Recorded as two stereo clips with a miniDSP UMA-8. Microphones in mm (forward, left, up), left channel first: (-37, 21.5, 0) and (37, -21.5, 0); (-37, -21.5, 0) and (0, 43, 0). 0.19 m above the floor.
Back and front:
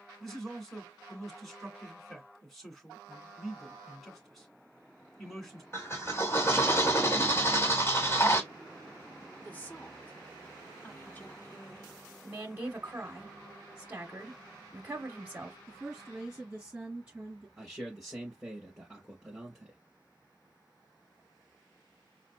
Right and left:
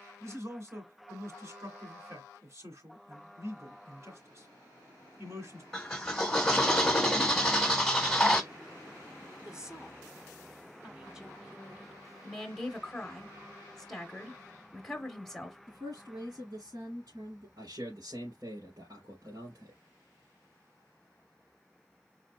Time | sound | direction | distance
0.2 | a man speaking | 60° left | 2.5 m
5.7 | a drill | 160° left | 1.9 m
9.4 | a woman speaking | 130° left | 1.2 m
12.2 | a woman speaking | 45° right | 1.0 m
15.7 | a woman speaking | 50° left | 3 m
17.6 | a man speaking | 60° left | 2.5 m